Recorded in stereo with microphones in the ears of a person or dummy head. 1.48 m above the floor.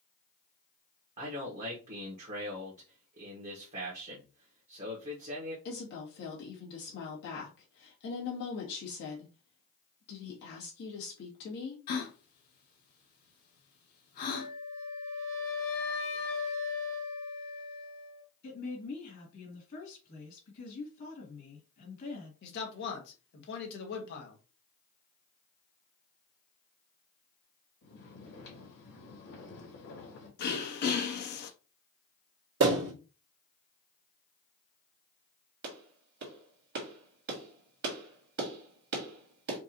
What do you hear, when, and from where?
1.2 s a man speaking: 40° right (ahead or behind), 1.3 m
5.7 s a woman speaking: 65° left (ahead or behind), 1.8 m
11.9 s a gasp: 50° left (ahead or behind), 2.5 m
14.3 s a flute: 65° left (ahead or behind), 2 m
18.4 s a woman speaking: 45° left (ahead or behind), 2.5 m
22.4 s a man speaking: 60° left (ahead or behind), 1.4 m
27.8 s snoring: 80° left, 2.0 m
30.4 s throat clearing: 55° left (ahead or behind), 0.7 m
32.6 s a thud: 60° right (ahead or behind), 1.6 m
35.6 s a clap: 65° right (ahead or behind), 1.7 m